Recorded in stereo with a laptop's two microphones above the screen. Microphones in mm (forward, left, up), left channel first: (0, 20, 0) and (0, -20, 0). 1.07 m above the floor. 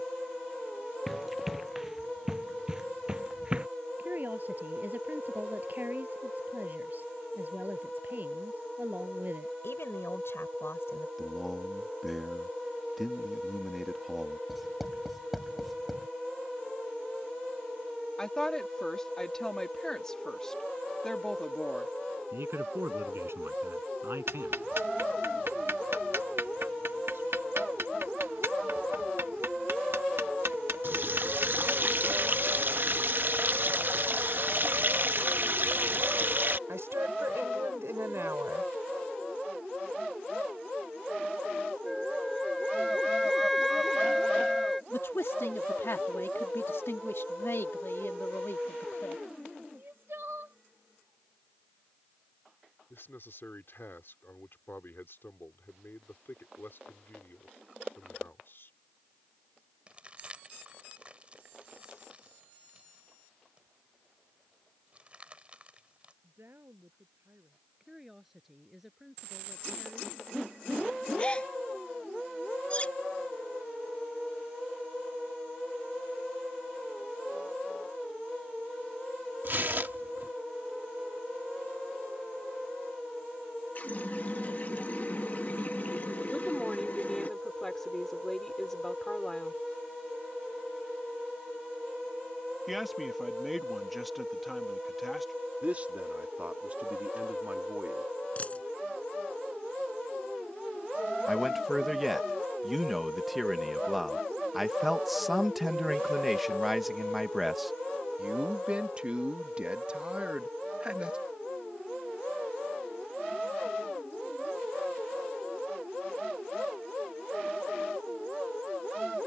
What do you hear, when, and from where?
1.1 s running footsteps: centre (ahead or behind); by 3.7 s 25° right (ahead or behind)
4.0 s a woman speaking: 40° right (ahead or behind)
9.6 s a woman speaking: 70° left (ahead or behind)
11.2 s a man speaking: 5° right (ahead or behind)
14.5 s writing: centre (ahead or behind)
18.2 s a woman speaking: 15° left (ahead or behind)
22.3 s a man speaking: 70° right (ahead or behind)
24.3 s ticking: 65° right (ahead or behind)
30.8 s a running tap: 50° right (ahead or behind)
36.7 s a woman speaking: 75° right (ahead or behind)
41.9 s a flute: centre (ahead or behind)
44.9 s a man speaking: 70° left (ahead or behind)
49.7 s crying: 60° right (ahead or behind)
52.9 s a man speaking: 55° left (ahead or behind)
59.9 s crumpling: 30° right (ahead or behind)
66.2 s a woman speaking: 60° right (ahead or behind)
67.8 s a woman speaking: 5° right (ahead or behind)
71.2 s a gasp: 25° left (ahead or behind)
72.7 s cutlery clinking: 30° left (ahead or behind)
79.4 s tearing paper: 50° right (ahead or behind)
83.8 s a running tap: 40° left (ahead or behind)
86.3 s a woman speaking: 10° left (ahead or behind)
92.7 s a man speaking: centre (ahead or behind)
95.6 s a man speaking: 35° right (ahead or behind)
98.4 s a dropped coin: 35° left (ahead or behind)
101.3 s a man speaking: centre (ahead or behind)
108.2 s a man speaking: 25° right (ahead or behind)